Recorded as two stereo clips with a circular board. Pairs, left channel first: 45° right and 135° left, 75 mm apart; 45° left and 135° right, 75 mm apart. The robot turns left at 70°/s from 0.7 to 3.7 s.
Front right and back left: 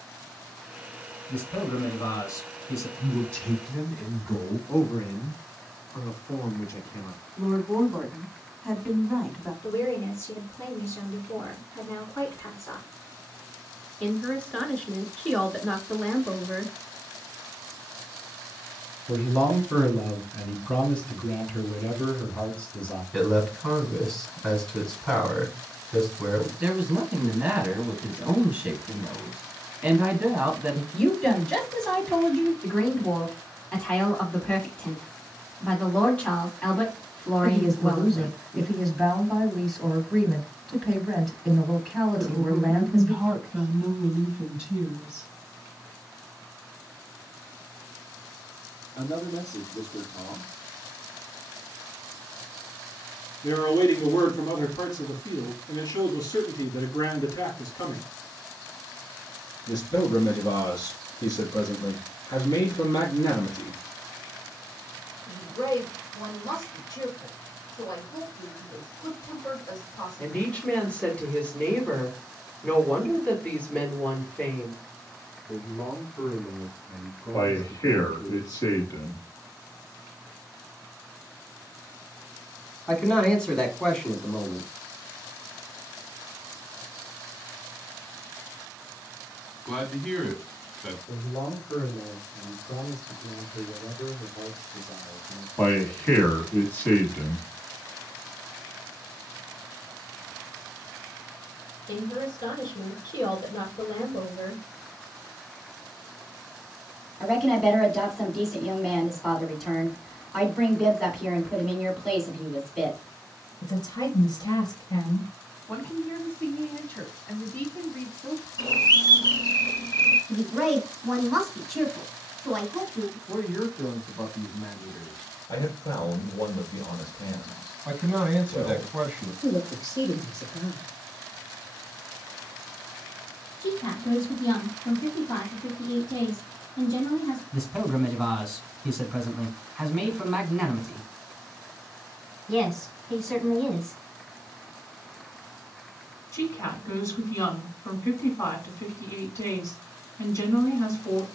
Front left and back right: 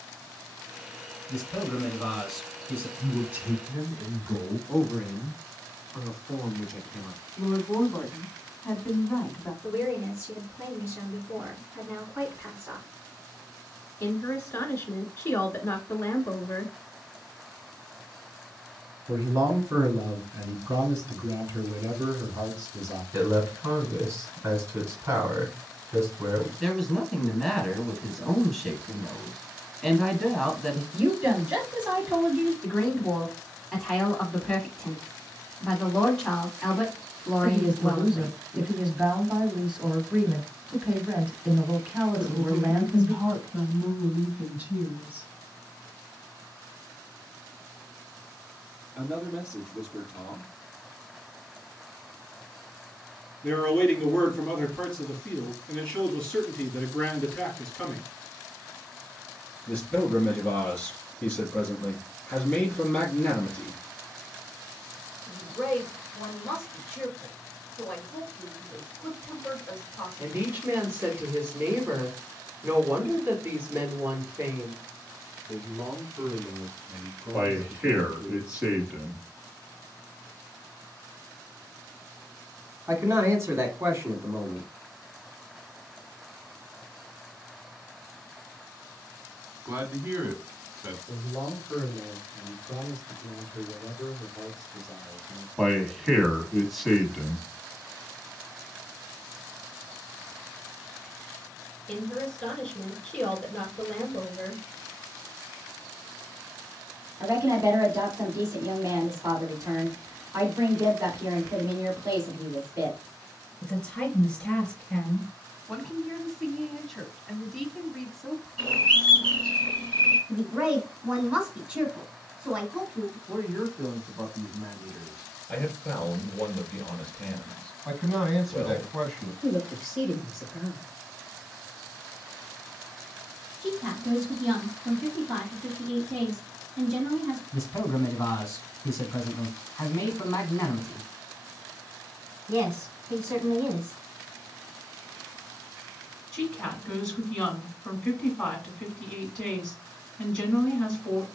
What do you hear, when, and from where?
1.3 s a man speaking: 25° left, 1.5 m; by 2.9 s 85° right, 1.5 m
3.0 s a man speaking: 75° right, 1.3 m; by 4.6 s 125° right, 1.3 m
4.7 s a man speaking: 45° right, 1.2 m
7.4 s a woman speaking: 30° left, 1.2 m
9.6 s a woman speaking: 80° right, 2.5 m
14.0 s a woman speaking: 5° left, 1.1 m
19.1 s a man speaking: 110° right, 2.0 m
23.1 s a man speaking: 125° right, 1.9 m
26.6 s a woman speaking: 130° left, 1.3 m
30.9 s a woman speaking: 100° right, 1.0 m
32.6 s a woman speaking: 25° right, 1.2 m
37.4 s a woman speaking: 130° right, 1.0 m
42.1 s a woman speaking: 160° right, 1.5 m
49.0 s a man speaking: 60° right, 2.5 m
53.4 s a man speaking: 40° right, 3 m
59.7 s a man speaking: 30° right, 2.5 m
65.3 s a woman speaking: 55° right, 3 m
70.2 s a woman speaking: 105° right, 1.8 m
75.5 s a man speaking: 90° right, 2 m
77.3 s a man speaking: 70° right, 2.5 m
82.9 s a man speaking: 115° right, 1.3 m
89.7 s a man speaking: 120° right, 1.4 m
91.1 s a man speaking: 50° right, 2.5 m
95.6 s a man speaking: 50° right, 1.1 m
101.9 s a woman speaking: 35° right, 3 m
107.2 s a woman speaking: 130° right, 1.6 m
113.6 s a woman speaking: 35° right, 3 m
115.7 s a woman speaking: 45° right, 1.2 m
118.6 s a bird: 35° right, 3 m
120.3 s a woman speaking: 135° right, 1.4 m
123.3 s a man speaking: 115° right, 1.2 m
125.5 s a man speaking: 35° right, 3 m
127.8 s a man speaking: 145° left, 1.1 m
129.4 s a woman speaking: 45° right, 2.5 m
133.6 s a woman speaking: 55° right, 2.5 m
137.5 s a man speaking: 55° left, 1.5 m
142.5 s a woman speaking: 125° right, 2 m
146.3 s a woman speaking: 35° right, 2 m